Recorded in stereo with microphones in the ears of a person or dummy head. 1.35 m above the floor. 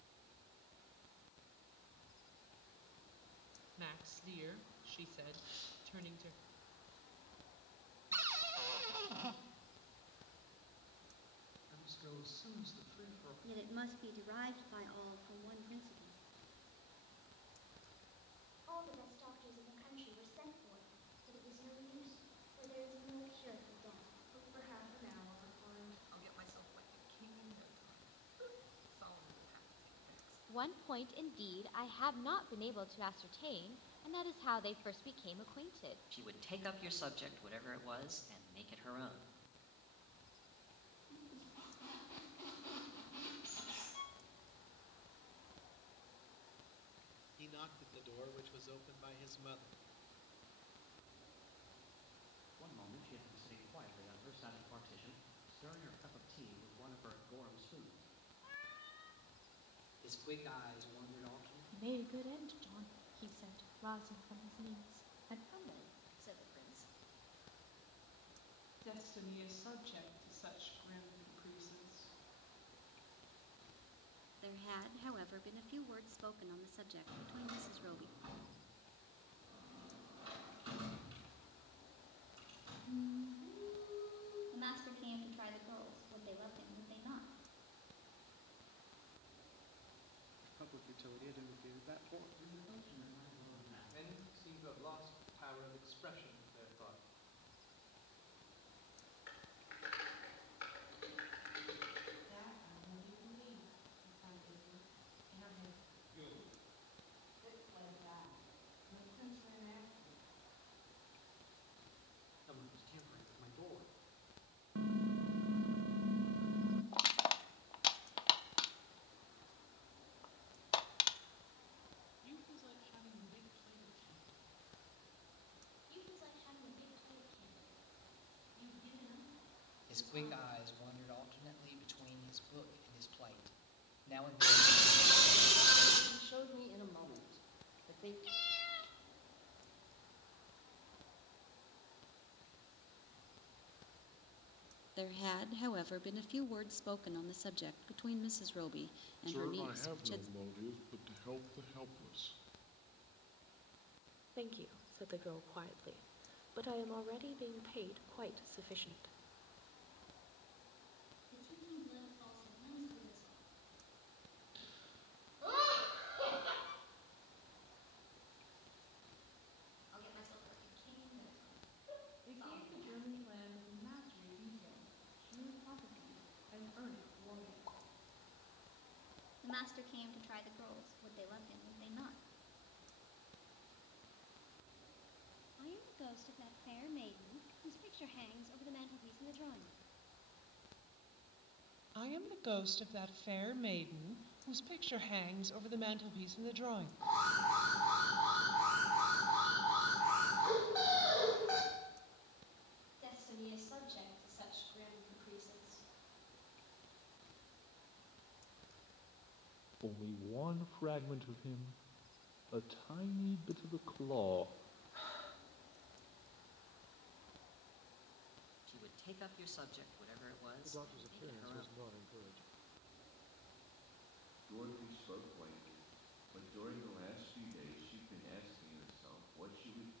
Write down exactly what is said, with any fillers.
Max, dear, she said, turning to I must go as soon as the free-for-all. Yet it must be derived by all from one principle. All the best doctors in the country were sent for, but it was no use, for there is no cure for death. Look for half an hour, or I'll get myself like a king in no time. Solomon will have to take Max. One point, indeed, I have not been able to ascertain, and that is how they first became acquainted. She would take up your subject, whatever it was, and make it her own. He knocked at the door, which was opened by his mother. One moment she had been sitting quietly on her side of the partition, stirring her cup of tea with one of her Gorham spoons. His quick eyes wandered also. May a good end, John, he said, rising from his knees. And how many? Said the prince. Destiny is subject to such grim caprices. There had, however, been a few words spoken on the subject between Missus Roby. The master came to try the girls. Would they love him? Would they not? Public utility had indicated that point. Men seem to have lost the power of expression of their thought. That I really believe, replied Edward, in her head. You. It fled back, and the prince ran after it. Someone was tampering with my door. Youth is like having a big plate of candy. Youth is like having a big plate of candy. You've given up. His quick eyes wandered alternately between his book and his plate. Now and then he showed me in a moment that they There had, however, been a few words spoken on the subject between Missus Roby and Sir, her niece. Sir, I have no had... motive but to help the helpless. Thank you, said the girl quietly, but I am already being paid quite sufficient. The tainting blood of falsehood runs through us all. I'll get myself like a king in no time. It gave the German plan with the mastery of detail, shrewd prophecies, and earnest warning. The master came to try the girls. Would they love him? Would they not? I am the ghost of that fair maiden whose picture hangs over the mantelpiece in the drawing room. I am the ghost of that fair maiden whose picture hangs over the mantelpiece in the drawing room. Destiny is subject to such grim caprices. Only one fragment of him, a tiny bit of a claw. She would take up your subject, whatever it was. The doctor's appearance was not encouraging. Dorothy spoke lightly, but during the last few days she'd been asking herself what she would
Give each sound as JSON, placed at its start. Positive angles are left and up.
{"t": 3.8, "sound": "a woman speaking", "side_deg": -70, "distance_m": 0.7}
{"t": 5.3, "sound": "tearing paper", "side_deg": -15, "distance_m": 8.5}
{"t": 8.1, "sound": "a cupboard door", "side_deg": -15, "distance_m": 1.0}
{"t": 11.7, "sound": "a woman speaking", "side_deg": 55, "distance_m": 3.0}
{"t": 13.4, "sound": "a woman speaking", "side_deg": -60, "distance_m": 0.7}
{"t": 18.7, "sound": "a woman speaking", "side_deg": -5, "distance_m": 5.0}
{"t": 24.3, "sound": "a woman speaking", "side_deg": -5, "distance_m": 4.0}
{"t": 26.1, "sound": "a woman speaking", "side_deg": -65, "distance_m": 1.9}
{"t": 30.5, "sound": "a woman speaking", "side_deg": 25, "distance_m": 0.5}
{"t": 36.1, "sound": "a man speaking", "side_deg": -5, "distance_m": 2.0}
{"t": 41.1, "sound": "a squeak", "side_deg": 10, "distance_m": 3.5}
{"t": 43.9, "sound": "a violin", "side_deg": 45, "distance_m": 1.2}
{"t": 47.4, "sound": "a man speaking", "side_deg": 50, "distance_m": 1.2}
{"t": 52.6, "sound": "a man speaking", "side_deg": 5, "distance_m": 2.5}
{"t": 58.4, "sound": "a cat meowing", "side_deg": 30, "distance_m": 0.8}
{"t": 60.0, "sound": "a man speaking", "side_deg": 75, "distance_m": 4.0}
{"t": 61.7, "sound": "a woman speaking", "side_deg": -25, "distance_m": 1.3}
{"t": 65.5, "sound": "a woman speaking", "side_deg": 60, "distance_m": 2.0}
{"t": 68.8, "sound": "a woman speaking", "side_deg": 75, "distance_m": 2.5}
{"t": 74.4, "sound": "a woman speaking", "side_deg": -75, "distance_m": 0.7}
{"t": 77.1, "sound": "a drawer", "side_deg": -30, "distance_m": 7.5}
{"t": 82.8, "sound": "singing", "side_deg": 65, "distance_m": 5.0}
{"t": 84.5, "sound": "a woman speaking", "side_deg": -35, "distance_m": 3.0}
{"t": 90.4, "sound": "a man speaking", "side_deg": -55, "distance_m": 1.0}
{"t": 92.4, "sound": "a man speaking", "side_deg": 5, "distance_m": 9.0}
{"t": 93.9, "sound": "a man speaking", "side_deg": 20, "distance_m": 4.0}
{"t": 99.3, "sound": "typing on a keyboard", "side_deg": 60, "distance_m": 5.0}
{"t": 102.3, "sound": "a woman speaking", "side_deg": 20, "distance_m": 8.0}
{"t": 106.0, "sound": "a man speaking", "side_deg": -15, "distance_m": 5.5}
{"t": 107.4, "sound": "a woman speaking", "side_deg": -30, "distance_m": 7.5}
{"t": 112.5, "sound": "a man speaking", "side_deg": 45, "distance_m": 3.5}
{"t": 114.8, "sound": "typing on a keyboard", "side_deg": -85, "distance_m": 0.9}
{"t": 116.9, "sound": "crushing", "side_deg": 30, "distance_m": 0.5}
{"t": 122.2, "sound": "a woman speaking", "side_deg": 85, "distance_m": 3.5}
{"t": 125.9, "sound": "a woman speaking", "side_deg": 60, "distance_m": 8.0}
{"t": 128.6, "sound": "a woman speaking", "side_deg": 15, "distance_m": 8.5}
{"t": 129.9, "sound": "a man speaking", "side_deg": 55, "distance_m": 2.5}
{"t": 134.4, "sound": "a scream", "side_deg": 25, "distance_m": 3.0}
{"t": 136.1, "sound": "a man speaking", "side_deg": 45, "distance_m": 2.5}
{"t": 138.2, "sound": "a cat meowing", "side_deg": 50, "distance_m": 1.5}
{"t": 145.0, "sound": "a woman speaking", "side_deg": 30, "distance_m": 0.5}
{"t": 149.3, "sound": "a man speaking", "side_deg": -5, "distance_m": 1.2}
{"t": 154.4, "sound": "a woman speaking", "side_deg": -10, "distance_m": 0.6}
{"t": 161.3, "sound": "a woman speaking", "side_deg": 60, "distance_m": 6.0}
{"t": 164.6, "sound": "laughter", "side_deg": -30, "distance_m": 6.5}
{"t": 166.7, "sound": "a violin", "side_deg": 60, "distance_m": 1.3}
{"t": 169.9, "sound": "a woman speaking", "side_deg": 30, "distance_m": 7.5}
{"t": 172.3, "sound": "a woman speaking", "side_deg": -5, "distance_m": 3.0}
{"t": 177.7, "sound": "a pop", "side_deg": 70, "distance_m": 2.5}
{"t": 179.4, "sound": "a woman speaking", "side_deg": 70, "distance_m": 1.6}
{"t": 185.6, "sound": "a woman speaking", "side_deg": 45, "distance_m": 0.8}
{"t": 191.9, "sound": "a woman speaking", "side_deg": -25, "distance_m": 0.6}
{"t": 197.0, "sound": "an alarm", "side_deg": 10, "distance_m": 6.0}
{"t": 203.0, "sound": "a woman speaking", "side_deg": 45, "distance_m": 8.0}
{"t": 209.8, "sound": "a man speaking", "side_deg": 20, "distance_m": 0.6}
{"t": 214.9, "sound": "breathing", "side_deg": 15, "distance_m": 1.1}
{"t": 218.7, "sound": "a man speaking", "side_deg": 70, "distance_m": 1.5}
{"t": 220.6, "sound": "a man speaking", "side_deg": -20, "distance_m": 0.6}
{"t": 224.5, "sound": "a man speaking", "side_deg": -20, "distance_m": 2.5}